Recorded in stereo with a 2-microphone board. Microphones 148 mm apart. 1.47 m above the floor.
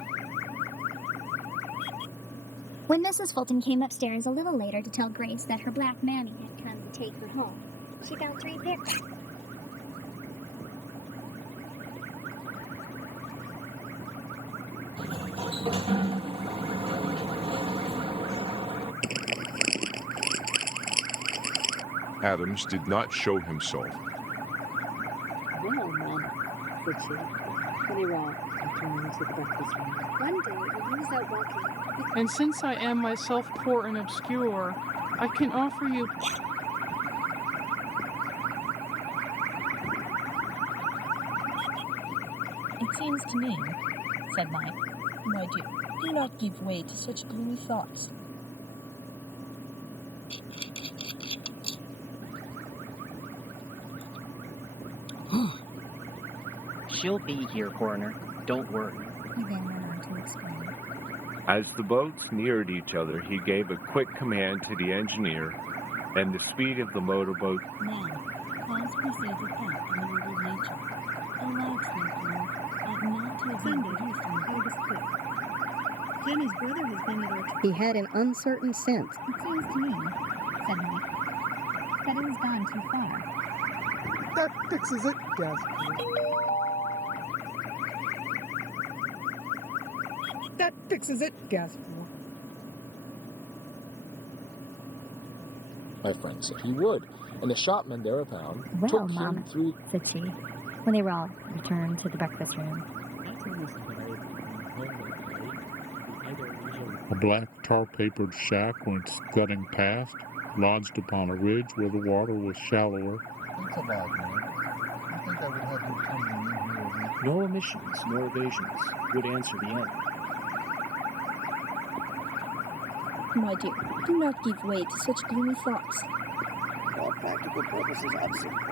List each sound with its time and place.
2.9 s a woman speaking: 20° left (ahead or behind); by 8.8 s 65° left (ahead or behind)
8.8 s a zipper: 90° left
15.0 s a sliding door: 40° right (ahead or behind)
19.0 s crushing: 75° right (ahead or behind)
22.2 s a man speaking: centre (ahead or behind)
25.5 s a woman speaking: 65° left (ahead or behind)
30.2 s a woman speaking: 90° right
32.1 s a woman speaking: centre (ahead or behind)
36.2 s a zipper: 55° right (ahead or behind)
42.8 s a woman speaking: 40° right (ahead or behind)
45.2 s a woman speaking: 40° left (ahead or behind)
50.3 s breathing: 40° left (ahead or behind)
56.9 s a man speaking: 5° left (ahead or behind)
59.4 s a woman speaking: 85° right
61.5 s a man speaking: 10° right (ahead or behind)
67.8 s a woman speaking: 40° right (ahead or behind)
73.6 s a woman speaking: 60° right (ahead or behind)
77.6 s a woman speaking: 80° right
79.3 s a woman speaking: 65° right (ahead or behind)
84.4 s a woman speaking: 25° right (ahead or behind)
86.0 s a ringtone: 70° left (ahead or behind)
90.6 s a woman speaking: 70° left (ahead or behind)
96.0 s a man speaking: 30° left (ahead or behind)
98.7 s a woman speaking: 10° right (ahead or behind)
103.2 s a man speaking: 55° right (ahead or behind)
107.1 s a man speaking: 75° left (ahead or behind)
113.6 s a man speaking: 30° left (ahead or behind)
117.2 s a man speaking: 60° right (ahead or behind)
123.3 s a woman speaking: 35° right (ahead or behind)
127.0 s a man speaking: 65° right (ahead or behind)